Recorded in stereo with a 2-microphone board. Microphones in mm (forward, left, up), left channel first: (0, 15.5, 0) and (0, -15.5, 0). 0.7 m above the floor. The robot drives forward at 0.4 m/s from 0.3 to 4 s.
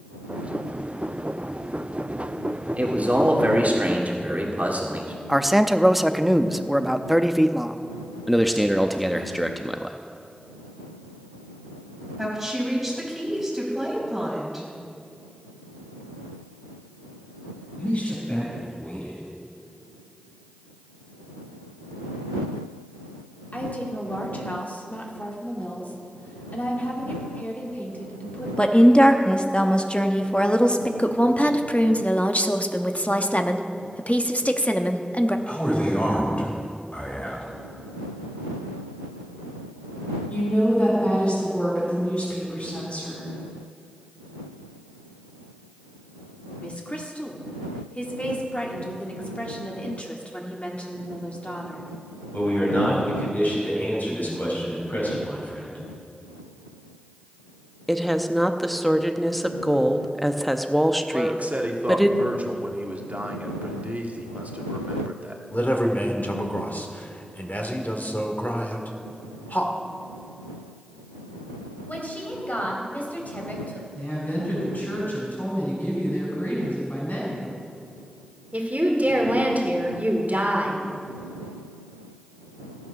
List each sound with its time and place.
2.8 s a man speaking: 55° right (ahead or behind), 2 m; by 5.2 s 60° right (ahead or behind), 2 m
5.3 s a man speaking: 5° right (ahead or behind), 0.6 m
8.3 s a man speaking: centre (ahead or behind), 0.5 m
12.2 s a woman speaking: 5° right (ahead or behind), 4.5 m
17.8 s a man speaking: 45° left (ahead or behind), 5 m
23.5 s a woman speaking: 60° left (ahead or behind), 2 m
28.6 s a woman speaking: 30° left (ahead or behind), 0.9 m
31.0 s a woman speaking: 50° left (ahead or behind), 0.9 m
35.5 s a man speaking: 45° left (ahead or behind), 3.5 m
40.3 s a woman speaking: 50° left (ahead or behind), 4.5 m
46.6 s a woman speaking: 45° left (ahead or behind), 1.5 m
52.3 s a man speaking: 80° left, 5 m
57.9 s a woman speaking: centre (ahead or behind), 0.7 m
61.1 s a man speaking: 60° right (ahead or behind), 1.5 m
65.5 s a man speaking: 70° left (ahead or behind), 1.7 m
71.9 s a woman speaking: 65° left (ahead or behind), 3 m
74.0 s a woman speaking: 80° left, 6 m
78.5 s a woman speaking: 65° right (ahead or behind), 2.5 m